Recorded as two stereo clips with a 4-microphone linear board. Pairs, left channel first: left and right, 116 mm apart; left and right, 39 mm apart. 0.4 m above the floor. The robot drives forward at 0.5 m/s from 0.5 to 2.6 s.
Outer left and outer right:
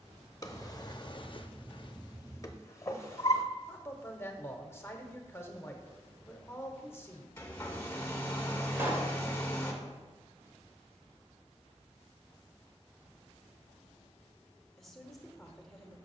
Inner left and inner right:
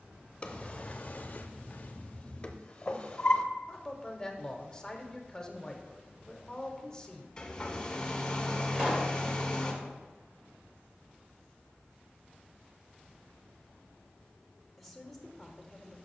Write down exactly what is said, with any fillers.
Hop up on that log side of your cousin Whitebird, where all can see you. As soon as the prophet had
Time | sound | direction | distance
0.4 | a drawer | 30° left (ahead or behind) | 0.7 m
3.7 | a man speaking | 20° left (ahead or behind) | 0.8 m
7.4 | a hair dryer | 20° left (ahead or behind) | 1.3 m
8.7 | a pop | 20° right (ahead or behind) | 1.3 m
14.8 | a woman speaking | centre (ahead or behind) | 1.0 m